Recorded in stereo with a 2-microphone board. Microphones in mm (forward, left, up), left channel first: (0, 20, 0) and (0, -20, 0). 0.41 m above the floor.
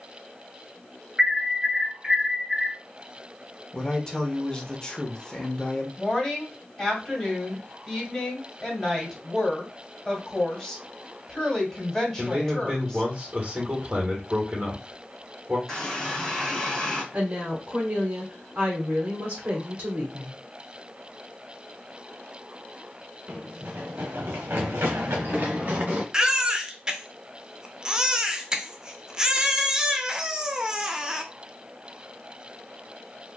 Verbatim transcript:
What I tell you is the truth, and I am... Morning, afternoon, evening, and night were, of course, purely conventional terms. It may have been once a single planet broken up. Or... And now, Cornelia, I really must beg you to leave me.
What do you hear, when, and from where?
1.2 s an alarm: 20° right (ahead or behind), 2.5 m
3.7 s a man speaking: 20° left (ahead or behind), 0.8 m
6.0 s a woman speaking: 5° left (ahead or behind), 2 m
12.2 s a man speaking: 25° right (ahead or behind), 1.6 m
15.7 s a running tap: 5° left (ahead or behind), 2 m
17.1 s a woman speaking: 35° right (ahead or behind), 1.2 m
23.3 s running footsteps: 35° right (ahead or behind), 1.5 m; by 26.0 s 40° right (ahead or behind), 2.0 m
26.1 s a baby crying: 15° right (ahead or behind), 0.6 m